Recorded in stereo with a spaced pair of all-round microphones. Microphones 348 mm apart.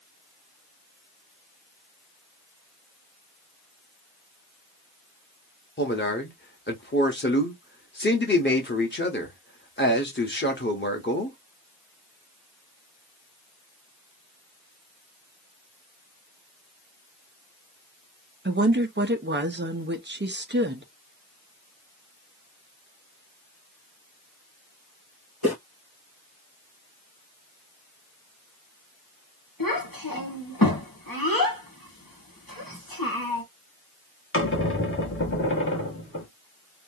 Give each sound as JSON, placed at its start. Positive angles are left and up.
{"t": 5.8, "sound": "a man speaking", "side_deg": 30, "distance_m": 1.0}
{"t": 18.4, "sound": "a woman speaking", "side_deg": -30, "distance_m": 0.6}
{"t": 25.4, "sound": "footsteps", "side_deg": -5, "distance_m": 1.8}
{"t": 29.6, "sound": "a child speaking", "side_deg": 70, "distance_m": 1.7}
{"t": 34.3, "sound": "a squeak", "side_deg": 35, "distance_m": 1.0}